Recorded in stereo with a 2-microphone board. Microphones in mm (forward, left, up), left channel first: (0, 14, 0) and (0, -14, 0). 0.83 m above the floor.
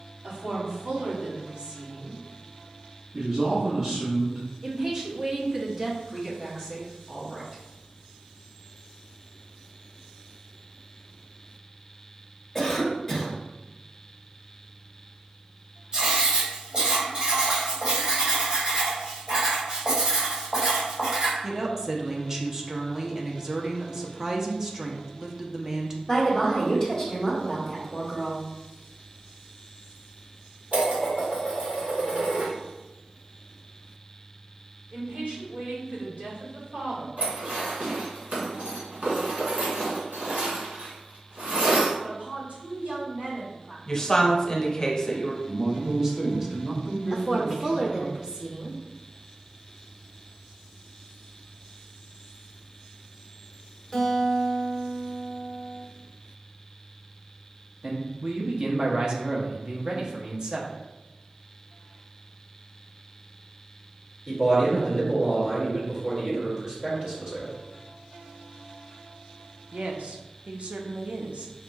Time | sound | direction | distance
0.2 | a woman speaking | 50° right (ahead or behind) | 1.8 m
3.1 | a man speaking | 35° right (ahead or behind) | 1.6 m
4.6 | a woman speaking | 20° right (ahead or behind) | 1.0 m
6.0 | a woman speaking | 30° right (ahead or behind) | 1.7 m
12.6 | a cough | 5° left (ahead or behind) | 1.1 m
15.9 | writing | 40° right (ahead or behind) | 1.7 m
21.4 | a woman speaking | 20° right (ahead or behind) | 0.6 m
26.1 | a woman speaking | centre (ahead or behind) | 1.2 m
30.7 | dishes clattering | 70° right (ahead or behind) | 1.6 m
34.9 | a woman speaking | 70° right (ahead or behind) | 1.9 m
37.2 | dishes clattering | 85° right | 1.8 m
42.0 | a woman speaking | 65° right (ahead or behind) | 2.0 m
43.9 | a woman speaking | 25° left (ahead or behind) | 0.7 m
45.4 | a man speaking | 25° right (ahead or behind) | 0.8 m
47.1 | a woman speaking | 35° right (ahead or behind) | 1.2 m
53.9 | a guitar | 15° left (ahead or behind) | 1.1 m
57.8 | a man speaking | 30° right (ahead or behind) | 0.7 m
64.3 | a man speaking | 35° right (ahead or behind) | 1.8 m
69.7 | a woman speaking | 55° right (ahead or behind) | 0.6 m